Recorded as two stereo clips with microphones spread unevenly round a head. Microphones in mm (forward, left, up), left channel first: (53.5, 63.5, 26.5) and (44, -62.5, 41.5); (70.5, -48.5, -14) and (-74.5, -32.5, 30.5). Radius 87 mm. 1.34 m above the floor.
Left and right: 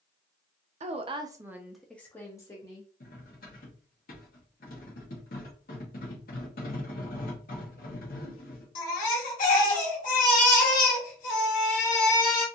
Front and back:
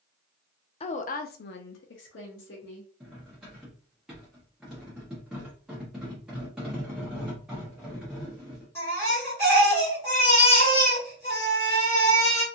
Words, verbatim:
"Oh, Asmund!" exclaimed Signy.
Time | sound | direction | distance
0.8 | a woman speaking | 65° right | 0.6 m
3.0 | cutlery clinking | 100° left | 1.0 m
8.8 | a baby crying | 80° left | 1.6 m